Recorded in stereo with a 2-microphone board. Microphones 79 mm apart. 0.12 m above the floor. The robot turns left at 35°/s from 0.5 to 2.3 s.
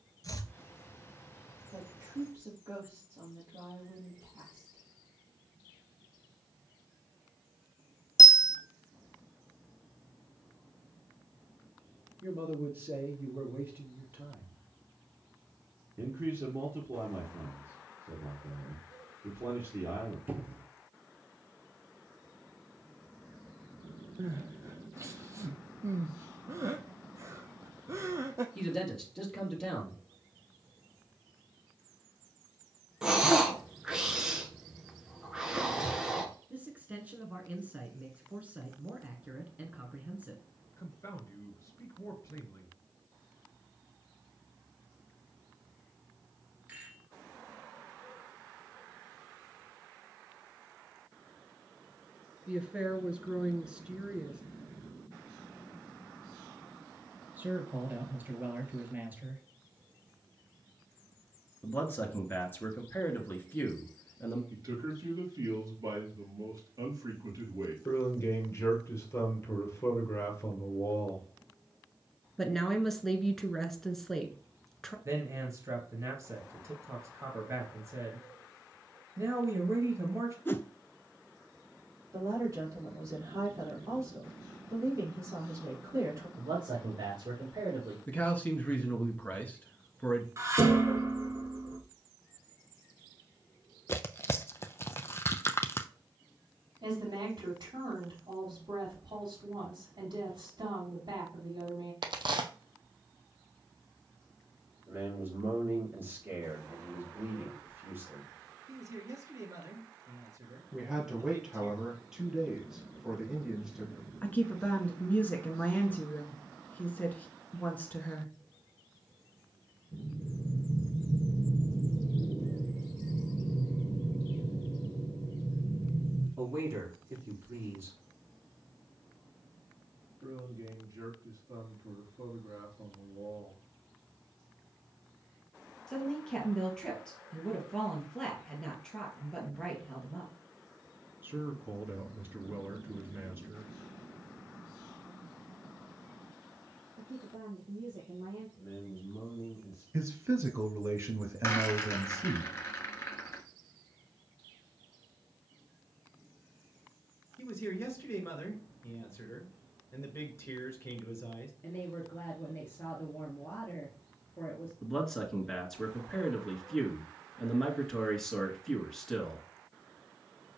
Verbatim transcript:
Like troops of ghosts on the dry wind passed. Your mother would say you were wasting your time. Increase and multiply, my friends, said my father. Replenish the island. He's a dentist. Just come to town. This extension of our insight makes foresight more accurate and comprehensive. Confound you. Speak more plainly. The affair was growing mysterious. Sir, called out Mister Weller to his master. The blood-sucking bats were comparatively few, and the... He took her through the fields by the most unfrequented way. Burlingame jerked his thumb toward a photograph on the wall. But now I must leave you to rest and sleep. Tr then Anne strapped the knapsack to Tip-Top's copper back and said, "Now we are ready to march." The latter gentleman was in high feather also, believing he saw his way clear to the blood-sucking bats were comparatively... The cow seems reasonably priced for a... As the magter turned, Alv's breath pulsed once, and death stung the back of the other man. The man was moaning and scared, and he was bleeding profusely. He was here yesterday, Mother, he answered her. We had to wait, however, two days before the Indians took him. I keep a band of music in my anteroom, he said once to her. A waiter, if you please. Burlingame jerked his thumb toward a photograph on the wall. Suddenly, Captain Bill tripped and would have fallen flat had not Trot and Button Bright held him up. Sir, called out Mister Weller to his master. I keep a band of music in my anteroom. The man was moaning and... His physical relation with Emerald and C. He was here yesterday, Mother, he answered her, and the big tears came to his eyes. And they were glad when they saw the warm water, for it was... The blood-sucking bats were comparatively few, and the migratory sort fewer still.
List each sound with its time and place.
0.2 s chopping: 45° left (ahead or behind), 0.7 m; by 0.5 s 50° left (ahead or behind), 0.7 m
1.7 s a woman speaking: 50° right (ahead or behind), 5 m; by 4.8 s 30° right (ahead or behind), 5 m
8.2 s a bell: 45° left (ahead or behind), 0.7 m
12.2 s a man speaking: 30° right (ahead or behind), 3 m
16.0 s a man speaking: 35° right (ahead or behind), 2.0 m
20.3 s a squeak: 20° right (ahead or behind), 0.7 m
24.2 s crying: 35° right (ahead or behind), 0.8 m
28.6 s a man speaking: 5° left (ahead or behind), 3.5 m
33.0 s breathing: 10° right (ahead or behind), 1.4 m
36.5 s a man speaking: 20° right (ahead or behind), 1.5 m
40.8 s a man speaking: 35° left (ahead or behind), 1.8 m
46.7 s a rattle: 20° right (ahead or behind), 3 m
52.5 s a woman speaking: 15° right (ahead or behind), 1.4 m
57.4 s a man speaking: 25° right (ahead or behind), 2 m
61.6 s a man speaking: 25° left (ahead or behind), 1.6 m
64.5 s a man speaking: 55° right (ahead or behind), 2.5 m
67.8 s a man speaking: 35° left (ahead or behind), 2 m
72.4 s a woman speaking: 5° left (ahead or behind), 1.2 m
75.0 s a man speaking: 40° right (ahead or behind), 2.5 m
80.5 s a whoosh: 25° left (ahead or behind), 0.5 m
82.1 s a woman speaking: 45° right (ahead or behind), 4 m
86.4 s a man speaking: 70° right (ahead or behind), 3.5 m
88.1 s a man speaking: 20° left (ahead or behind), 1.4 m
90.4 s dishes clattering: 40° right (ahead or behind), 1.1 m
93.9 s tearing paper: 30° left (ahead or behind), 0.6 m
96.8 s a woman speaking: 70° right (ahead or behind), 4.5 m
102.0 s a crack: 75° right (ahead or behind), 1.0 m
104.9 s a man speaking: 25° right (ahead or behind), 5 m
108.7 s a man speaking: 45° right (ahead or behind), 2.5 m
110.7 s a man speaking: 5° right (ahead or behind), 2.5 m
114.2 s a woman speaking: 20° left (ahead or behind), 1.4 m
119.9 s breathing: 10° left (ahead or behind), 2.5 m
126.4 s a man speaking: 30° right (ahead or behind), 5 m
130.2 s a man speaking: 50° right (ahead or behind), 2.5 m
135.9 s a woman speaking: 10° left (ahead or behind), 2.5 m
141.2 s a man speaking: 30° right (ahead or behind), 1.9 m
147.0 s a woman speaking: 60° right (ahead or behind), 2.5 m
148.6 s a man speaking: 40° left (ahead or behind), 2.5 m
149.9 s a man speaking: 35° right (ahead or behind), 1.6 m
151.4 s a rattle: 30° left (ahead or behind), 1.3 m
157.4 s a man speaking: 30° left (ahead or behind), 1.9 m
161.6 s a woman speaking: 30° left (ahead or behind), 1.7 m
164.8 s a man speaking: 5° left (ahead or behind), 1.8 m